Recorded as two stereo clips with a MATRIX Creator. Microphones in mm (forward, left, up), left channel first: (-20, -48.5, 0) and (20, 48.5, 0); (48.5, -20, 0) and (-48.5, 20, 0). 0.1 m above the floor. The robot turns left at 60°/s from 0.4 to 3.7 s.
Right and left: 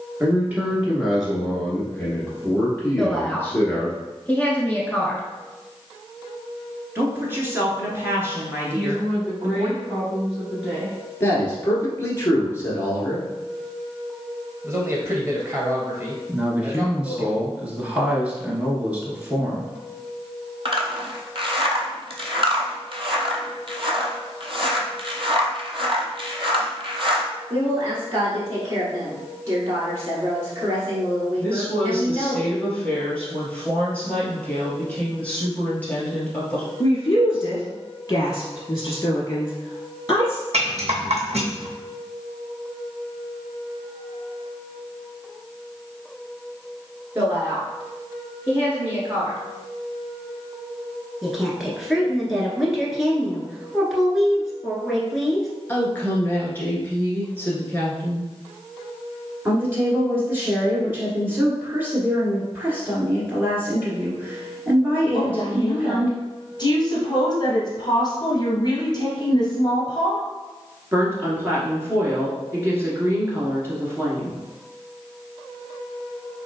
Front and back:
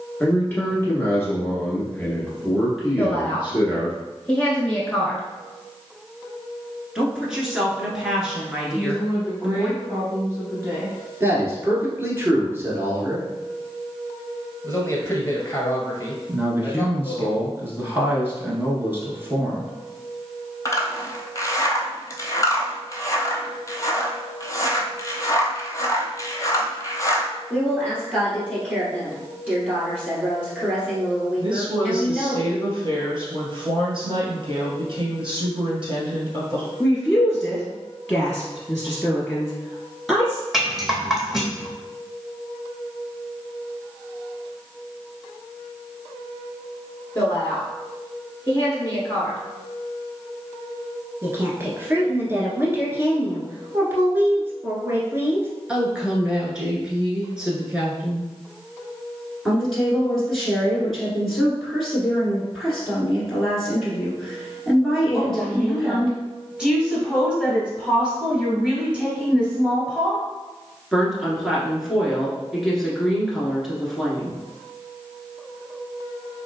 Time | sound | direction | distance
0.2 | a man speaking | 30° left | 1.4 m
3.0 | a woman speaking | 30° right | 1.1 m
7.0 | a woman speaking | 85° left | 1.2 m
8.7 | a woman speaking | 150° left | 1.6 m
11.2 | a man speaking | 155° right | 1.2 m
14.6 | a man speaking | 25° left | 1.5 m
16.3 | a man speaking | 125° left | 1.1 m
20.6 | a zipper | 35° left | 0.6 m
27.5 | a woman speaking | 95° left | 1.6 m
31.4 | a woman speaking | 175° left | 1.7 m
36.8 | a woman speaking | 100° right | 1.4 m
40.5 | a rattle | 70° left | 1.1 m
47.1 | a woman speaking | 30° left | 1.2 m
51.2 | a woman speaking | 155° left | 1.1 m
55.7 | a woman speaking | 135° right | 1.1 m
59.5 | a woman speaking | 70° left | 1.5 m
65.1 | a woman speaking | 125° right | 1.7 m
70.9 | a woman speaking | 70° left | 1.1 m